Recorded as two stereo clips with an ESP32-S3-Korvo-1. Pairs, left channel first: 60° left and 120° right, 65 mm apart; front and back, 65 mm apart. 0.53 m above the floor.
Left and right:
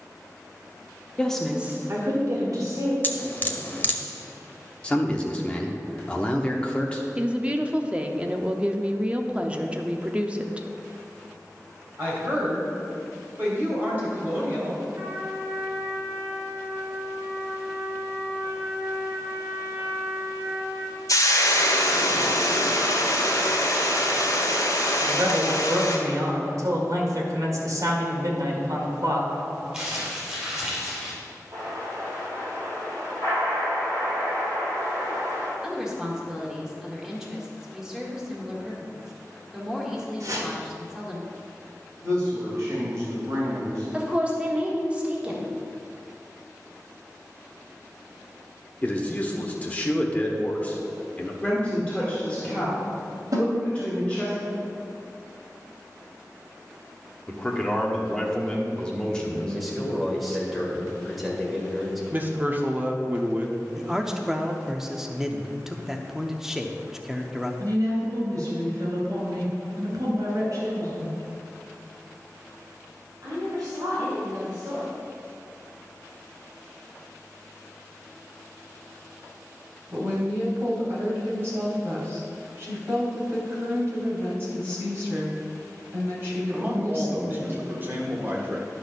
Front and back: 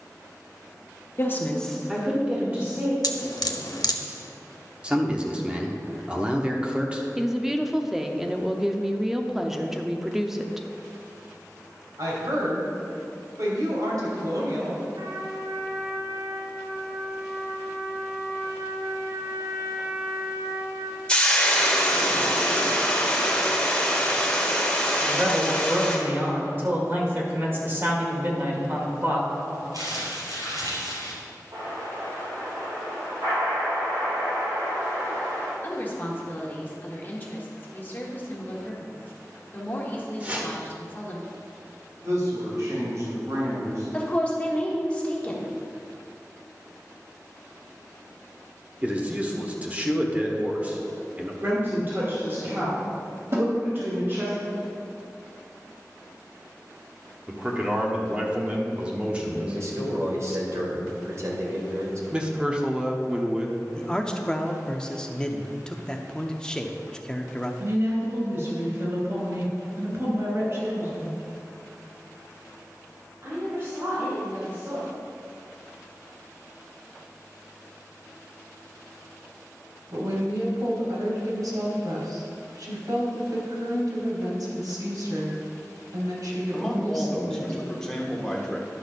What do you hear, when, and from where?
1.2 s a woman speaking: 5° right, 1.1 m; by 2.9 s 130° right, 2.5 m
3.0 s dripping: 5° right, 0.8 m
4.8 s a man speaking: 120° left, 0.8 m
7.2 s a woman speaking: 110° right, 0.6 m
12.0 s a woman speaking: 175° right, 2.5 m
14.9 s a trumpet: 170° right, 3.5 m
21.1 s frying: 75° left, 1.4 m
25.0 s a man speaking: 130° right, 1.9 m
29.7 s crumpling: 165° left, 3.5 m
31.5 s an explosion: 160° right, 3 m
35.6 s a woman speaking: 45° right, 1.6 m
40.2 s a whoosh: 120° right, 1.2 m
42.0 s a man speaking: 155° right, 3 m
43.9 s a woman speaking: 60° right, 1.5 m
48.8 s a man speaking: 120° left, 1.3 m
51.4 s a woman speaking: 135° left, 2.5 m
53.3 s a snare drum: 135° right, 2 m
57.3 s a man speaking: 125° left, 1.2 m
59.4 s a man speaking: 150° left, 1.9 m
62.1 s a man speaking: 125° right, 1.0 m
63.8 s a man speaking: 55° right, 0.6 m
67.6 s a woman speaking: 135° right, 3.5 m
73.2 s a woman speaking: 150° right, 3.5 m
79.9 s a woman speaking: 175° right, 3 m
86.5 s a man speaking: 80° right, 1.5 m